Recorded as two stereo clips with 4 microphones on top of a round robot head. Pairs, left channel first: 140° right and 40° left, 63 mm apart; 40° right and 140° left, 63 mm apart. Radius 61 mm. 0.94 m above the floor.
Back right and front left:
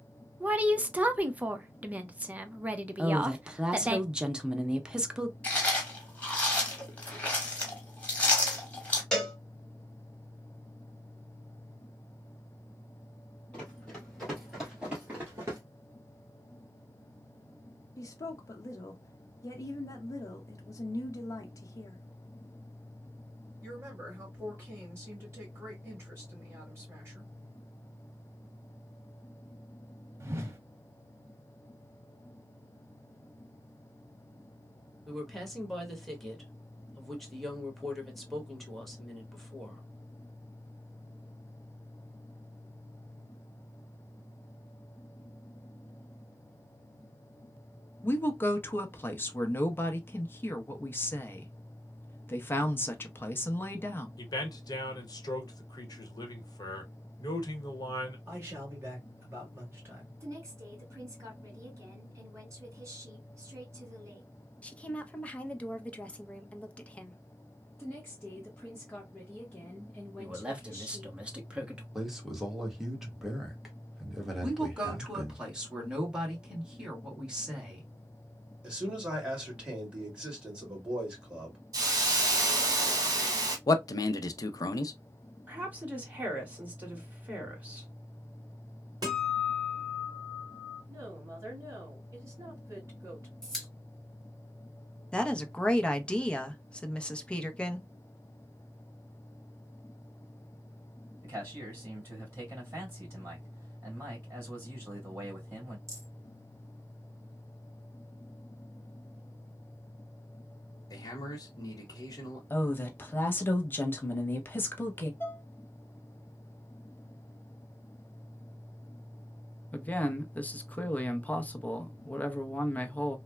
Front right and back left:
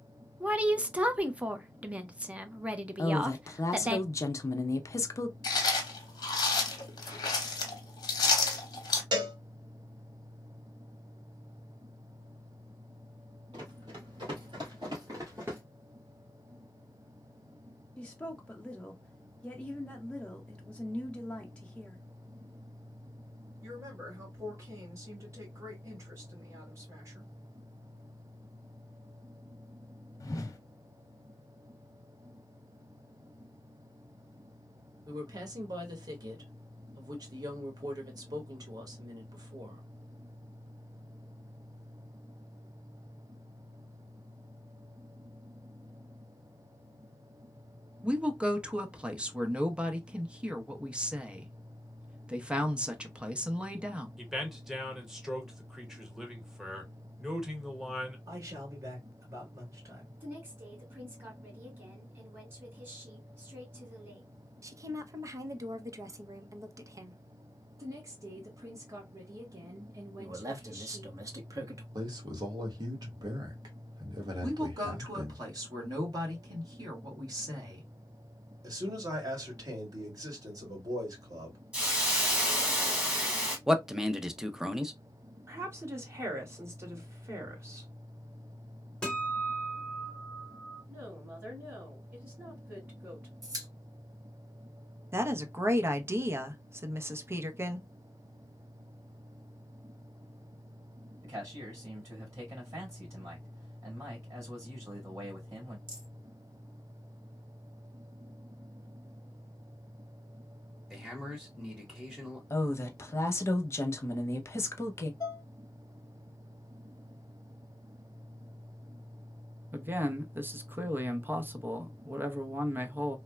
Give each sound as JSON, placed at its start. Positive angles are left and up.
{"t": 0.4, "sound": "a woman speaking", "azimuth_deg": 85, "distance_m": 0.6}
{"t": 3.0, "sound": "a woman speaking", "azimuth_deg": -30, "distance_m": 0.6}
{"t": 5.4, "sound": "chewing", "azimuth_deg": -65, "distance_m": 0.8}
{"t": 9.1, "sound": "a cowbell", "azimuth_deg": 140, "distance_m": 1.0}
{"t": 13.5, "sound": "running footsteps", "azimuth_deg": 145, "distance_m": 1.5}
{"t": 18.0, "sound": "a woman speaking", "azimuth_deg": -115, "distance_m": 0.5}
{"t": 23.6, "sound": "a woman speaking", "azimuth_deg": 90, "distance_m": 1.8}
{"t": 30.2, "sound": "a whoosh", "azimuth_deg": -10, "distance_m": 0.7}
{"t": 35.1, "sound": "a woman speaking", "azimuth_deg": 135, "distance_m": 1.2}
{"t": 48.0, "sound": "a woman speaking", "azimuth_deg": -160, "distance_m": 0.6}
{"t": 54.2, "sound": "a man speaking", "azimuth_deg": -140, "distance_m": 0.9}
{"t": 58.3, "sound": "a man speaking", "azimuth_deg": 95, "distance_m": 1.8}
{"t": 60.2, "sound": "a woman speaking", "azimuth_deg": 85, "distance_m": 2.0}
{"t": 64.6, "sound": "a woman speaking", "azimuth_deg": 155, "distance_m": 0.6}
{"t": 67.8, "sound": "a woman speaking", "azimuth_deg": 150, "distance_m": 0.9}
{"t": 70.2, "sound": "a man speaking", "azimuth_deg": 115, "distance_m": 1.0}
{"t": 71.9, "sound": "a man speaking", "azimuth_deg": 125, "distance_m": 1.1}
{"t": 74.4, "sound": "a woman speaking", "azimuth_deg": 120, "distance_m": 1.5}
{"t": 78.6, "sound": "a man speaking", "azimuth_deg": 115, "distance_m": 1.8}
{"t": 81.7, "sound": "a hiss", "azimuth_deg": 65, "distance_m": 1.2}
{"t": 83.7, "sound": "a man speaking", "azimuth_deg": -140, "distance_m": 0.5}
{"t": 85.5, "sound": "a woman speaking", "azimuth_deg": 100, "distance_m": 1.4}
{"t": 89.0, "sound": "a guitar", "azimuth_deg": 30, "distance_m": 0.8}
{"t": 90.9, "sound": "a woman speaking", "azimuth_deg": 80, "distance_m": 1.9}
{"t": 93.4, "sound": "a pop", "azimuth_deg": 140, "distance_m": 1.6}
{"t": 95.1, "sound": "a woman speaking", "azimuth_deg": 155, "distance_m": 0.6}
{"t": 101.2, "sound": "a man speaking", "azimuth_deg": 95, "distance_m": 2.0}
{"t": 105.9, "sound": "a rattle", "azimuth_deg": 80, "distance_m": 1.9}
{"t": 110.9, "sound": "a man speaking", "azimuth_deg": -130, "distance_m": 0.9}
{"t": 112.5, "sound": "a woman speaking", "azimuth_deg": -85, "distance_m": 0.8}
{"t": 115.2, "sound": "dishes clattering", "azimuth_deg": -80, "distance_m": 0.6}
{"t": 119.7, "sound": "a man speaking", "azimuth_deg": 170, "distance_m": 0.6}